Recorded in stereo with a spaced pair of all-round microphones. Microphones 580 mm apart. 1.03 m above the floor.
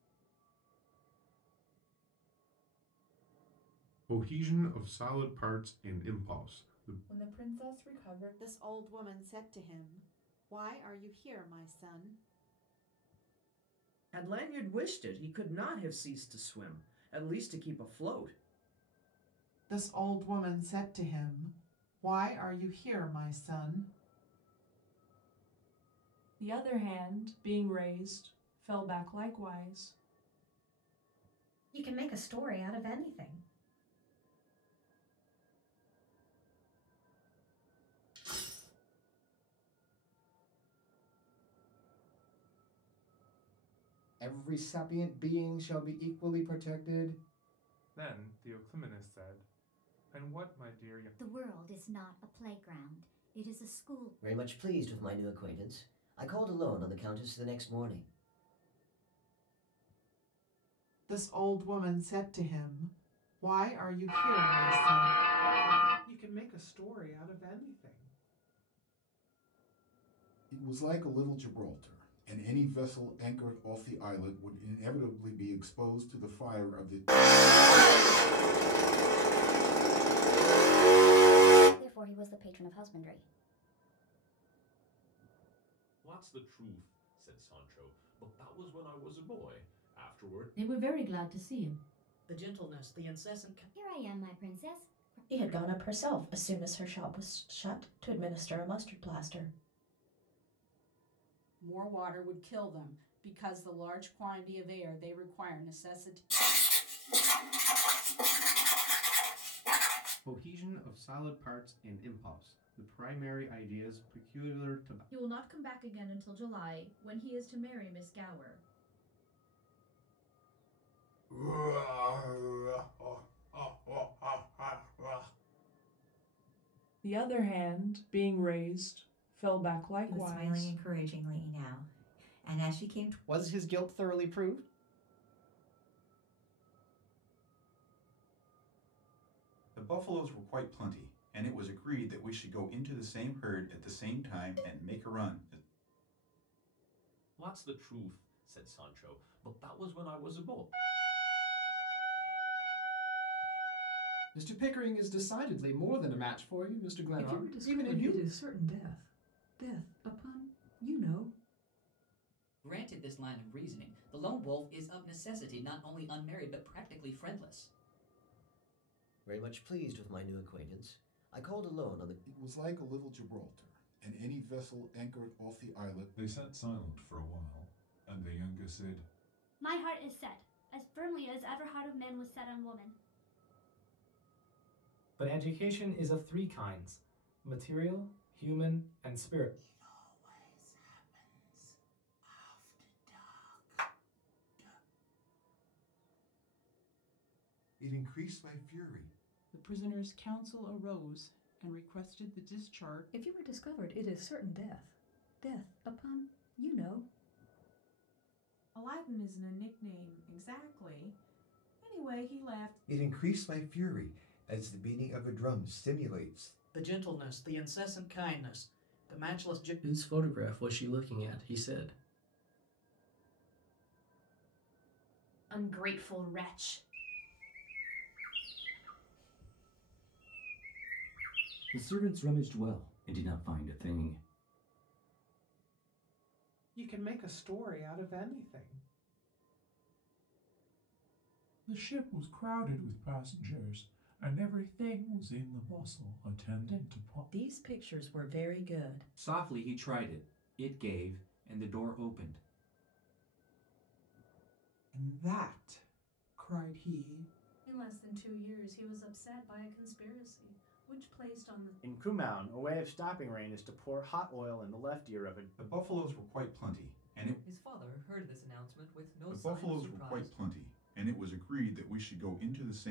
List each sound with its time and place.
4.1 s a man speaking: 25° right (ahead or behind), 0.7 m
7.1 s a woman speaking: 70° left (ahead or behind), 0.9 m
8.4 s a woman speaking: 10° right (ahead or behind), 0.6 m
14.1 s a woman speaking: 25° right (ahead or behind), 0.6 m
19.7 s a woman speaking: 55° right (ahead or behind), 0.9 m
26.4 s a woman speaking: 45° right (ahead or behind), 0.8 m
31.7 s a woman speaking: 15° right (ahead or behind), 1.3 m
38.1 s a dropped coin: 10° right (ahead or behind), 0.6 m
44.2 s a man speaking: 10° left (ahead or behind), 0.7 m
48.0 s a man speaking: 5° right (ahead or behind), 0.8 m
51.2 s a woman speaking: 5° right (ahead or behind), 0.6 m
54.2 s a man speaking: 80° right, 0.9 m
61.1 s a woman speaking: 35° right (ahead or behind), 0.9 m
64.1 s a bell: 30° right (ahead or behind), 0.7 m
66.1 s a woman speaking: 20° left (ahead or behind), 0.7 m
70.5 s a man speaking: 40° left (ahead or behind), 0.8 m
77.1 s a drill: 5° left (ahead or behind), 0.9 m
81.8 s a woman speaking: 55° left (ahead or behind), 0.5 m
86.0 s a man speaking: 5° right (ahead or behind), 0.8 m
90.6 s a woman speaking: 20° right (ahead or behind), 1.3 m
92.3 s a man speaking: 20° right (ahead or behind), 0.9 m
93.8 s a woman speaking: 15° right (ahead or behind), 0.7 m
95.3 s a woman speaking: 10° right (ahead or behind), 1.3 m
101.6 s a woman speaking: 40° right (ahead or behind), 0.7 m
106.3 s writing: 35° left (ahead or behind), 0.9 m
110.2 s a man speaking: 20° right (ahead or behind), 1.5 m
115.1 s a woman speaking: 20° right (ahead or behind), 0.7 m
121.3 s laughter: 30° left (ahead or behind), 1.0 m
127.0 s a woman speaking: 15° left (ahead or behind), 0.5 m
130.1 s a woman speaking: 25° right (ahead or behind), 1.0 m
133.3 s a man speaking: 50° right (ahead or behind), 0.6 m
139.8 s a man speaking: 50° right (ahead or behind), 1.1 m
144.6 s a cowbell: 40° left (ahead or behind), 0.5 m
147.4 s a man speaking: 35° right (ahead or behind), 1.3 m
150.7 s a trumpet: 20° right (ahead or behind), 0.6 m
154.3 s a man speaking: 50° left (ahead or behind), 0.9 m
157.2 s a woman speaking: 30° right (ahead or behind), 0.7 m
162.6 s a man speaking: 15° left (ahead or behind), 0.9 m
169.3 s a man speaking: 70° left (ahead or behind), 0.6 m
172.3 s a man speaking: 50° right (ahead or behind), 0.7 m
176.2 s a man speaking: 75° left (ahead or behind), 0.8 m
179.6 s a woman speaking: 25° left (ahead or behind), 0.8 m
185.2 s a man speaking: 35° right (ahead or behind), 1.1 m
189.6 s whispering: 65° right (ahead or behind), 1.5 m
193.8 s a clap: 20° right (ahead or behind), 1.3 m
197.8 s a man speaking: 40° left (ahead or behind), 0.7 m
199.5 s a woman speaking: 35° left (ahead or behind), 0.5 m
203.1 s a woman speaking: 65° left (ahead or behind), 0.5 m
208.8 s a woman speaking: 45° left (ahead or behind), 1.2 m
212.9 s a man speaking: 80° left, 0.6 m
216.7 s a man speaking: 50° left (ahead or behind), 0.8 m
219.8 s a man speaking: 25° right (ahead or behind), 0.7 m
225.5 s a woman speaking: centre (ahead or behind), 1.2 m
226.9 s a bird: 15° left (ahead or behind), 0.5 m
231.7 s a man speaking: 5° left (ahead or behind), 1.3 m
236.8 s a woman speaking: 10° right (ahead or behind), 0.9 m
241.7 s a woman speaking: 60° right (ahead or behind), 1.4 m
247.3 s a woman speaking: 60° right (ahead or behind), 0.6 m
249.2 s a man speaking: 10° right (ahead or behind), 1.5 m
254.9 s a woman speaking: 35° right (ahead or behind), 1.1 m
257.7 s a woman speaking: 45° left (ahead or behind), 0.7 m
261.8 s a man speaking: 5° left (ahead or behind), 0.6 m
265.6 s a man speaking: 30° right (ahead or behind), 1.2 m
267.4 s a man speaking: 70° right (ahead or behind), 0.8 m
269.3 s a man speaking: 20° right (ahead or behind), 0.8 m